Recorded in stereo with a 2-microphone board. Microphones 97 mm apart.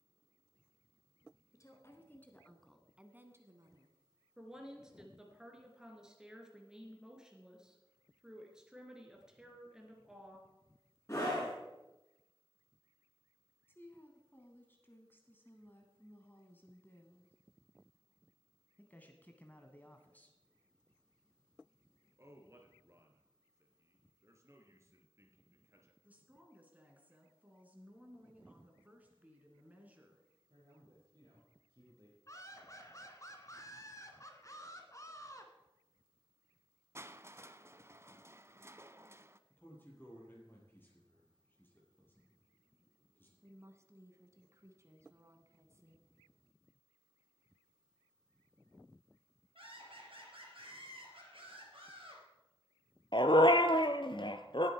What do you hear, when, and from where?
1.5 s a woman speaking: 35° left (ahead or behind), 2 m; by 3.9 s 45° right (ahead or behind), 1.5 m
4.4 s a woman speaking: 5° right (ahead or behind), 2.5 m
11.1 s a scream: 30° left (ahead or behind), 2.0 m
13.7 s a woman speaking: 20° left (ahead or behind), 1.2 m
18.8 s a man speaking: 15° left (ahead or behind), 1.0 m
22.2 s a man speaking: 30° right (ahead or behind), 2.5 m
26.0 s a woman speaking: 15° right (ahead or behind), 2.5 m
30.5 s a man speaking: 45° right (ahead or behind), 5.5 m
32.3 s laughter: 35° left (ahead or behind), 1.5 m
37.0 s crushing: 30° right (ahead or behind), 0.5 m
39.5 s a man speaking: 20° left (ahead or behind), 4 m
43.4 s a woman speaking: 30° right (ahead or behind), 1.3 m
49.5 s laughter: 65° right (ahead or behind), 3.5 m
53.1 s a dog barking: 55° left (ahead or behind), 0.8 m